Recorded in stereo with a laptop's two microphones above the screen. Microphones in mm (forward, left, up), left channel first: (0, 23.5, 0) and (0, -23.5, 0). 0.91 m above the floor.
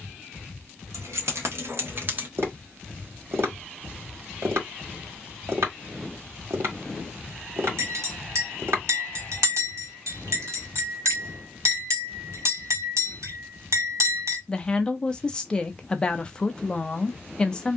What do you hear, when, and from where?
0.9 s keys jangling: 85° right, 1.3 m; by 2.3 s 40° right (ahead or behind), 0.9 m
2.4 s tapping: 65° right (ahead or behind), 1.5 m
7.8 s a clink: 80° right, 1.9 m
14.5 s a woman speaking: 20° left (ahead or behind), 0.7 m